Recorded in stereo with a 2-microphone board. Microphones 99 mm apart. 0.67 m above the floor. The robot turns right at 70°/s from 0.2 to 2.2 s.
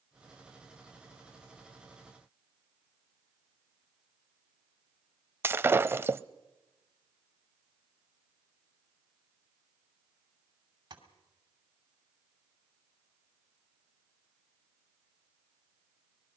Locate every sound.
5.4 s breaking glass: 25° right (ahead or behind), 0.5 m
10.9 s tapping: 45° right (ahead or behind), 2.5 m